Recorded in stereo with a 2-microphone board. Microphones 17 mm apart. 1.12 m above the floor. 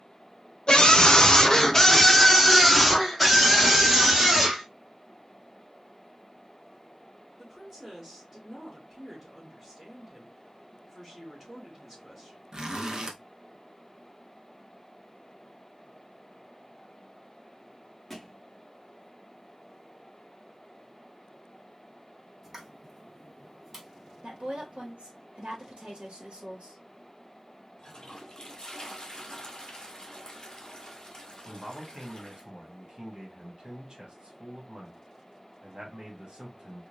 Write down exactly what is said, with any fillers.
The princess did not appear to understand him, for she retorted his question. Let boil up once and add the potatoes to the sauce. When Baba came the next morning, the king gave him ten chests full of money, and that made the simpleton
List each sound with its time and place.
0.7 s a scream: 50° left (ahead or behind), 0.8 m; by 4.6 s 5° right (ahead or behind), 1.9 m
7.4 s a woman speaking: 20° right (ahead or behind), 1.9 m
12.5 s a zipper: 40° right (ahead or behind), 0.7 m
18.1 s a thud: 15° left (ahead or behind), 0.9 m
22.4 s a pop: 20° right (ahead or behind), 1.0 m
24.2 s a woman speaking: 70° right (ahead or behind), 1.2 m
27.8 s a toilet flushing: 40° left (ahead or behind), 0.8 m
31.4 s a man speaking: 45° right (ahead or behind), 1.5 m